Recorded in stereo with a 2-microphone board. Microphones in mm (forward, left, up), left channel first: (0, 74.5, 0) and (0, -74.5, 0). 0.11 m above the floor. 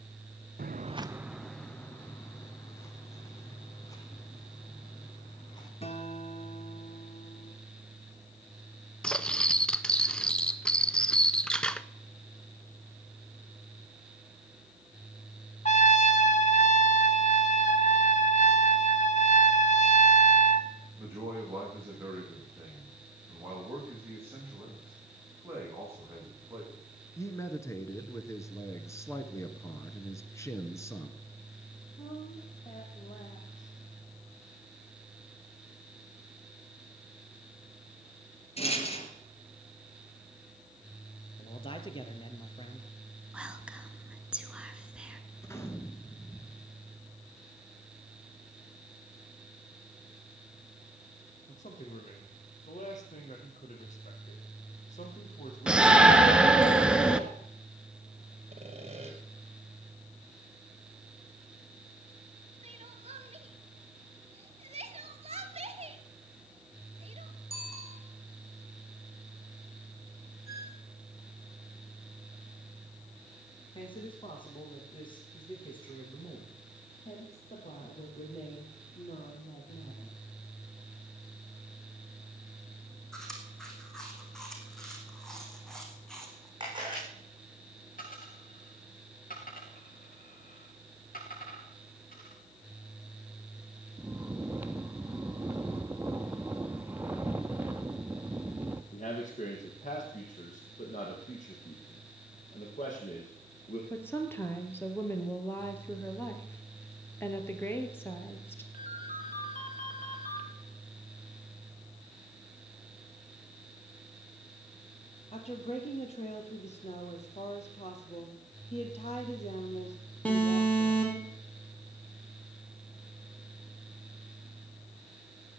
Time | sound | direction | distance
0.6 | footsteps | 85° right | 0.6 m
5.8 | a guitar | 45° left (ahead or behind) | 1.7 m
9.0 | cutlery clinking | 5° left (ahead or behind) | 0.6 m
15.7 | a trumpet | 55° left (ahead or behind) | 1.5 m
21.0 | a man speaking | 15° right (ahead or behind) | 10 m
27.2 | a man speaking | 20° left (ahead or behind) | 1.4 m
32.0 | a woman speaking | 60° left (ahead or behind) | 6 m
38.6 | a rattle | 45° left (ahead or behind) | 2.5 m
41.4 | a man speaking | 35° left (ahead or behind) | 1.8 m
43.3 | whispering | 5° right (ahead or behind) | 1.3 m
45.4 | a gunshot | 20° left (ahead or behind) | 1.7 m
51.5 | a man speaking | 55° left (ahead or behind) | 4 m
55.7 | a shout | 5° right (ahead or behind) | 1.2 m
58.5 | sawing | 45° right (ahead or behind) | 3.5 m
62.6 | crying | 45° right (ahead or behind) | 1.3 m
67.5 | a bicycle bell | 20° left (ahead or behind) | 4.5 m
70.5 | a squeak | 25° right (ahead or behind) | 1.5 m
73.8 | a man speaking | 35° left (ahead or behind) | 7 m
77.0 | a woman speaking | 50° left (ahead or behind) | 5 m
83.1 | chewing | 5° left (ahead or behind) | 3.5 m
86.6 | a camera shutter | 30° right (ahead or behind) | 9 m
88.0 | a dropped coin | 70° left (ahead or behind) | 7 m
94.0 | snoring | 10° right (ahead or behind) | 1.0 m
98.9 | a man speaking | 60° left (ahead or behind) | 4 m
103.9 | a woman speaking | 15° left (ahead or behind) | 2 m
108.7 | a ringtone | 65° left (ahead or behind) | 2.5 m
115.3 | a woman speaking | 45° left (ahead or behind) | 3 m
120.2 | an alarm | 10° left (ahead or behind) | 3.5 m